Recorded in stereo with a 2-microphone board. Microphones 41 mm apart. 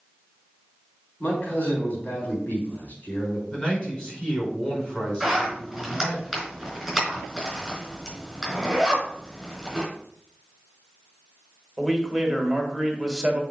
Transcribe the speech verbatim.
My cousin was badly beat last year, and the, the natives here warned Fraser that he would be mad. A week later, Marguerite was settled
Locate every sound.
1.2 s a man speaking: 45° left (ahead or behind), 3 m
3.5 s a man speaking: 20° left (ahead or behind), 4 m
5.2 s a zipper: centre (ahead or behind), 4 m
11.8 s a man speaking: 5° left (ahead or behind), 1.8 m